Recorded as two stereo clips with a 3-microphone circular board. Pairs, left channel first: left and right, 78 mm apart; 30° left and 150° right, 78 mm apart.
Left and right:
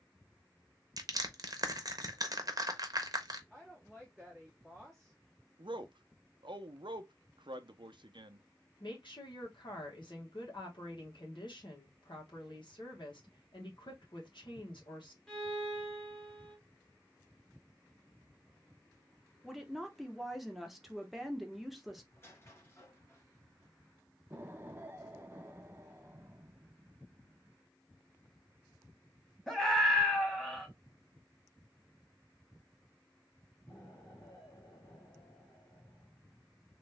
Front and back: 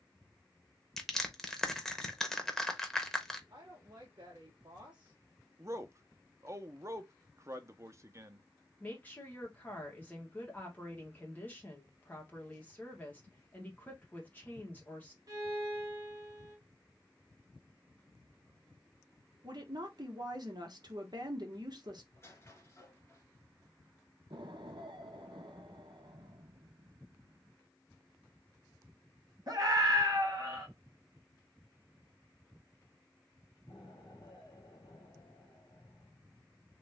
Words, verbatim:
I don't like that ape, boss. Rope! Oh, Rope! Cried the voice again. Make sure your car is in good operating condition, properly serviced, and equipped with chains or... Would it not be wise in us to abandon useless...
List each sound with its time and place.
1.0 s crushing: 55° right, 0.7 m
3.5 s a woman speaking: straight behind, 0.9 m
5.6 s a man speaking: 95° right, 0.6 m
8.8 s a woman speaking: 100° left, 1.6 m
15.3 s a violin: 175° left, 1.1 m
19.4 s a woman speaking: straight behind, 0.9 m
22.1 s a squeak: 60° left, 1.5 m
24.3 s an explosion: 150° right, 0.7 m
29.5 s a scream: 175° left, 1.7 m
33.7 s an explosion: 55° left, 1.6 m